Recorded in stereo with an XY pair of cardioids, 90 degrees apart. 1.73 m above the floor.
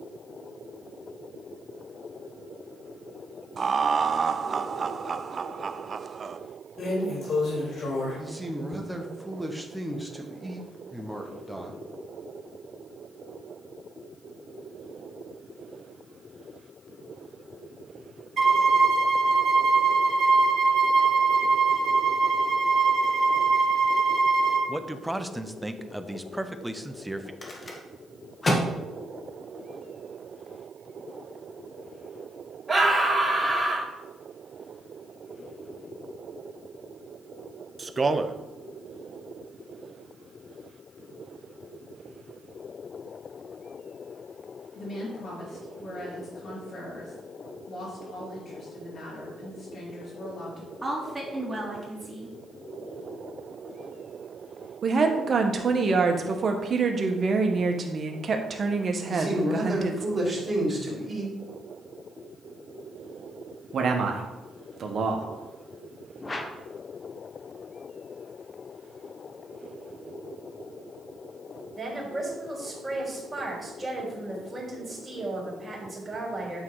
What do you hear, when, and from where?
3.6 s laughter: 40° right, 0.5 m
6.8 s a drawer: 65° left, 3.5 m
8.2 s a man speaking: 5° left, 1.1 m
18.4 s a violin: 55° right, 1.8 m
24.7 s a man speaking: straight ahead, 0.7 m
27.4 s a rattle: 35° left, 1.7 m
32.7 s a scream: 20° right, 3.5 m
37.8 s a man speaking: 25° right, 0.7 m
44.8 s a woman speaking: 70° left, 2.5 m
50.8 s a woman speaking: 15° right, 3 m
54.8 s a woman speaking: 45° right, 1.2 m
59.0 s a man speaking: 25° right, 3 m
63.7 s a man speaking: 55° right, 1.3 m
66.2 s a whoosh: 30° left, 1.0 m
71.8 s a woman speaking: 20° right, 3.5 m